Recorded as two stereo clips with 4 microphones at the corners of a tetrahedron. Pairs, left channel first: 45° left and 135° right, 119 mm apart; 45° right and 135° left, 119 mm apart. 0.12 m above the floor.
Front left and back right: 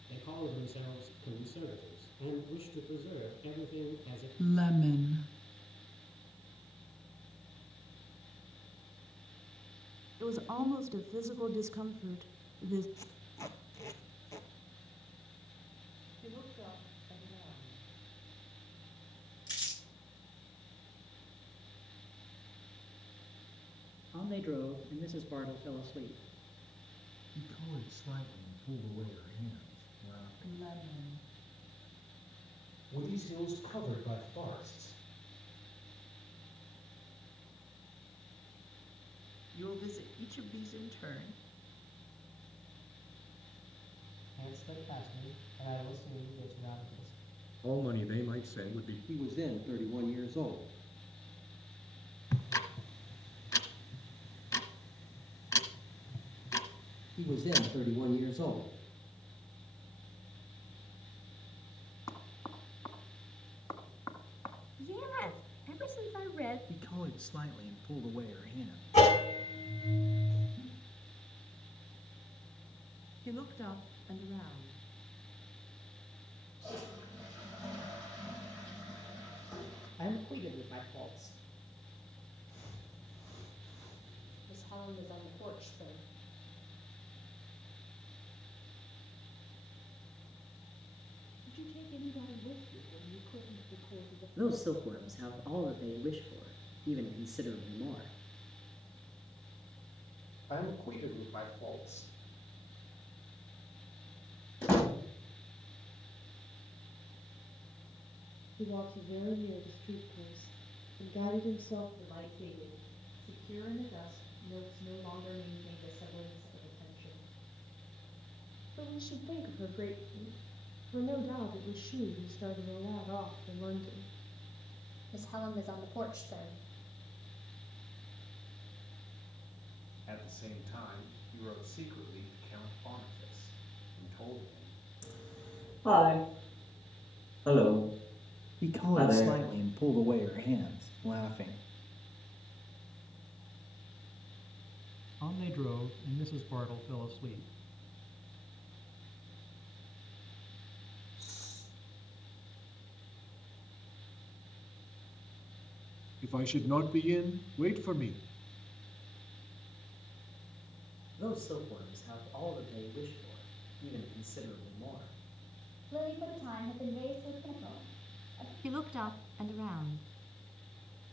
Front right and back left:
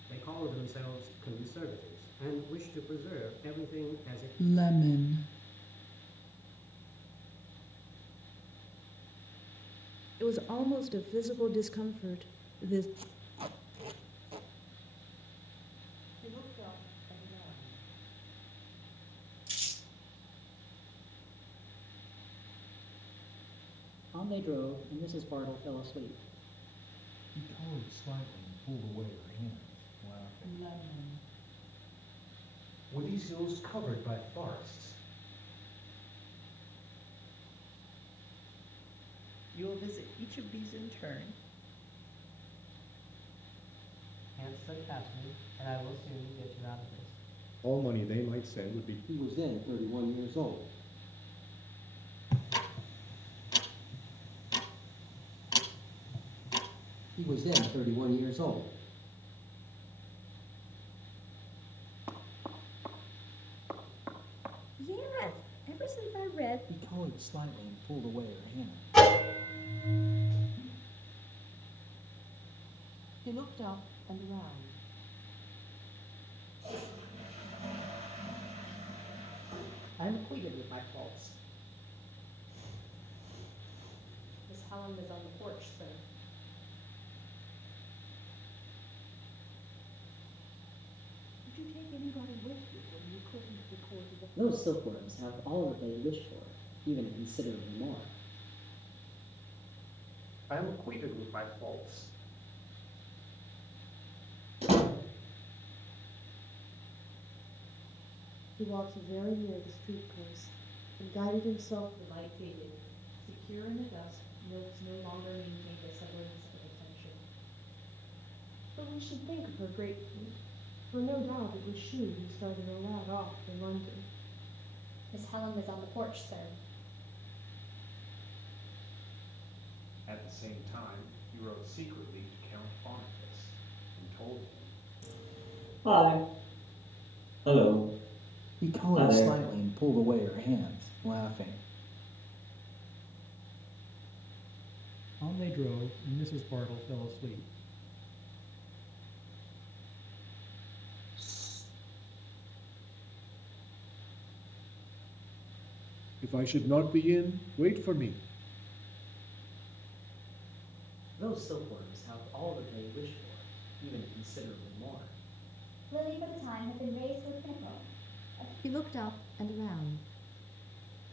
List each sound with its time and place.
0.1 s a man speaking: 20° left, 5 m
4.4 s a woman speaking: 30° right, 1.4 m
10.2 s a woman speaking: 140° right, 1.1 m
13.0 s tape being pulled: 110° left, 1.2 m
16.2 s a woman speaking: 115° left, 4.5 m
19.5 s crumpling: 95° left, 9 m
24.1 s a man speaking: 125° left, 2.5 m
27.4 s a man speaking: 15° left, 2 m
30.4 s a woman speaking: 115° left, 9.5 m
32.9 s a man speaking: 35° left, 5 m
39.5 s a man speaking: 5° left, 1.7 m
44.4 s a man speaking: 30° left, 6 m
47.6 s a man speaking: straight ahead, 2 m
49.1 s a man speaking: 135° left, 2.5 m
52.3 s ticking: 5° right, 1.4 m
57.2 s a man speaking: 100° left, 3.5 m
62.1 s knocking: 75° left, 1.6 m
64.8 s a woman speaking: 15° right, 1.3 m
66.7 s a man speaking: 125° left, 1.7 m
68.9 s a bell: 40° left, 4.5 m
70.6 s a giggle: 115° left, 7.5 m
73.2 s a woman speaking: 110° left, 2.5 m
76.6 s a toilet flushing: 120° left, 5.5 m
80.0 s a man speaking: 105° left, 3.5 m
82.5 s footsteps: 115° left, 9.5 m; by 84.4 s 110° left, 10 m
84.5 s a woman speaking: 70° left, 7 m
91.5 s a woman speaking: 60° left, 4.5 m
94.4 s a man speaking: 140° left, 2 m
100.5 s a man speaking: 55° left, 6.5 m
104.6 s a door slam: 115° left, 9.5 m
108.6 s a woman speaking: 15° left, 4 m
112.0 s a woman speaking: 90° left, 7 m
118.8 s a woman speaking: 95° left, 6 m
125.1 s a woman speaking: 105° left, 6.5 m
130.1 s a man speaking: 85° left, 9 m
135.0 s laughter: 120° left, 7 m
138.6 s a man speaking: 110° left, 3 m
145.2 s a man speaking: 20° right, 1.5 m
151.2 s a rattle: 105° left, 7.5 m
156.2 s a man speaking: 115° left, 1.1 m
161.2 s a man speaking: 85° left, 7.5 m
165.9 s a woman speaking: 125° left, 4.5 m
168.6 s a woman speaking: 65° right, 1.2 m